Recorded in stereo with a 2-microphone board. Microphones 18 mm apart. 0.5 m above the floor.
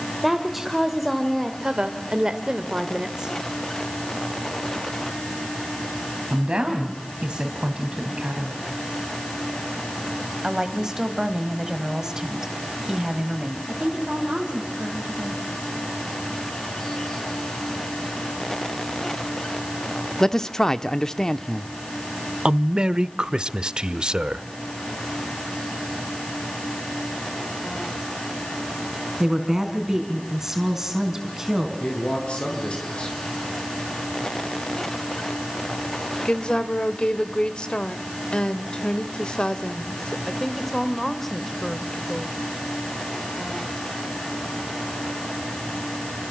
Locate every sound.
0.2 s a woman speaking: centre (ahead or behind), 2.5 m
1.6 s a woman speaking: 40° right (ahead or behind), 1.8 m
6.3 s a woman speaking: 60° right (ahead or behind), 4 m
10.4 s a woman speaking: 25° right (ahead or behind), 3 m
13.7 s a woman speaking: 55° right (ahead or behind), 4 m
20.2 s a man speaking: 35° left (ahead or behind), 0.9 m
22.4 s a man speaking: 55° right (ahead or behind), 1.1 m
29.2 s a woman speaking: 30° right (ahead or behind), 4.5 m
31.8 s a man speaking: 70° left (ahead or behind), 8 m
36.2 s a woman speaking: 60° left (ahead or behind), 1.9 m
40.3 s a woman speaking: 20° left (ahead or behind), 2.5 m